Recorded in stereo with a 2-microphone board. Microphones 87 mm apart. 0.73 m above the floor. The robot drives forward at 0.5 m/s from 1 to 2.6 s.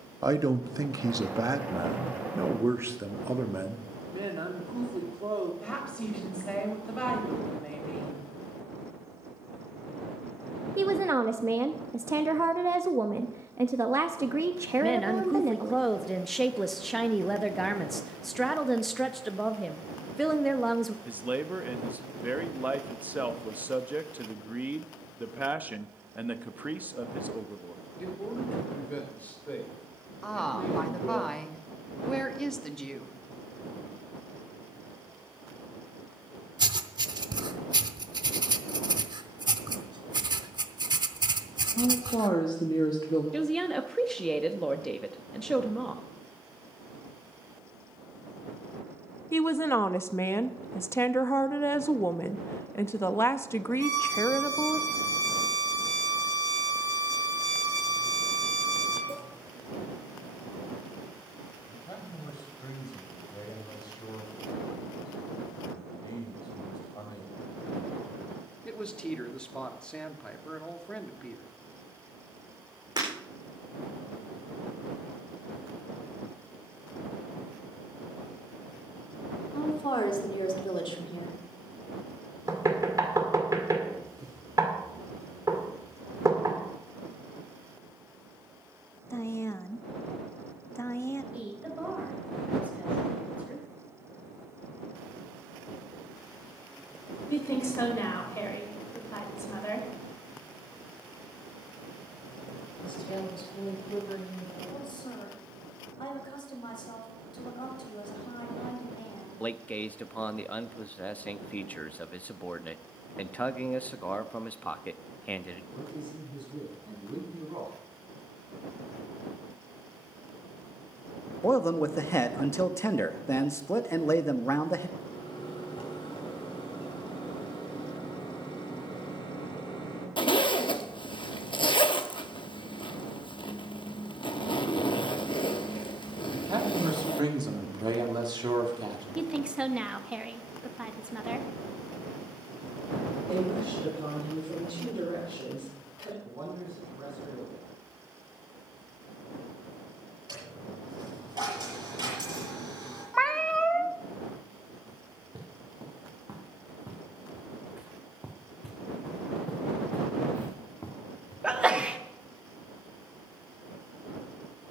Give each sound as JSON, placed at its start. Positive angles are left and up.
{"t": 0.2, "sound": "a man speaking", "side_deg": -45, "distance_m": 0.8}
{"t": 4.1, "sound": "a woman speaking", "side_deg": -60, "distance_m": 1.7}
{"t": 5.6, "sound": "a woman speaking", "side_deg": 10, "distance_m": 3.0}
{"t": 10.8, "sound": "a woman speaking", "side_deg": -35, "distance_m": 0.6}
{"t": 14.8, "sound": "a woman speaking", "side_deg": 0, "distance_m": 0.6}
{"t": 21.1, "sound": "a man speaking", "side_deg": -20, "distance_m": 0.6}
{"t": 28.0, "sound": "a man speaking", "side_deg": 20, "distance_m": 2.5}
{"t": 30.2, "sound": "a woman speaking", "side_deg": 5, "distance_m": 1.1}
{"t": 36.6, "sound": "writing", "side_deg": -55, "distance_m": 0.7}
{"t": 41.8, "sound": "a woman speaking", "side_deg": 50, "distance_m": 1.0}
{"t": 43.3, "sound": "a woman speaking", "side_deg": 5, "distance_m": 0.6}
{"t": 49.3, "sound": "a woman speaking", "side_deg": 30, "distance_m": 0.6}
{"t": 53.8, "sound": "a violin", "side_deg": -40, "distance_m": 5.0}
{"t": 59.1, "sound": "a clink", "side_deg": -80, "distance_m": 6.0}
{"t": 61.7, "sound": "a man speaking", "side_deg": 50, "distance_m": 3.5}
{"t": 68.7, "sound": "a man speaking", "side_deg": 10, "distance_m": 1.2}
{"t": 73.0, "sound": "breaking glass", "side_deg": -55, "distance_m": 7.5}
{"t": 79.5, "sound": "a woman speaking", "side_deg": 65, "distance_m": 2.0}
{"t": 82.5, "sound": "knocking", "side_deg": -40, "distance_m": 1.8}
{"t": 89.1, "sound": "a woman speaking", "side_deg": 30, "distance_m": 0.7}
{"t": 91.3, "sound": "a woman speaking", "side_deg": -20, "distance_m": 4.0}
{"t": 97.3, "sound": "a woman speaking", "side_deg": 35, "distance_m": 2.5}
{"t": 102.8, "sound": "a woman speaking", "side_deg": 75, "distance_m": 4.0}
{"t": 104.7, "sound": "a woman speaking", "side_deg": 65, "distance_m": 3.0}
{"t": 109.4, "sound": "a man speaking", "side_deg": 15, "distance_m": 0.6}
{"t": 115.7, "sound": "a man speaking", "side_deg": -70, "distance_m": 7.5}
{"t": 121.4, "sound": "a man speaking", "side_deg": 30, "distance_m": 0.8}
{"t": 125.0, "sound": "a microwave", "side_deg": 80, "distance_m": 3.0}
{"t": 130.2, "sound": "a zipper", "side_deg": 70, "distance_m": 0.7}
{"t": 136.3, "sound": "a man speaking", "side_deg": -60, "distance_m": 1.8}
{"t": 139.2, "sound": "a woman speaking", "side_deg": -15, "distance_m": 0.9}
{"t": 143.3, "sound": "a woman speaking", "side_deg": -60, "distance_m": 7.0}
{"t": 146.2, "sound": "a man speaking", "side_deg": -55, "distance_m": 5.0}
{"t": 150.3, "sound": "a dropped coin", "side_deg": -55, "distance_m": 7.5}
{"t": 153.1, "sound": "a cat meowing", "side_deg": 10, "distance_m": 0.8}
{"t": 154.9, "sound": "footsteps", "side_deg": -65, "distance_m": 4.5}
{"t": 161.4, "sound": "a sneeze", "side_deg": -15, "distance_m": 1.2}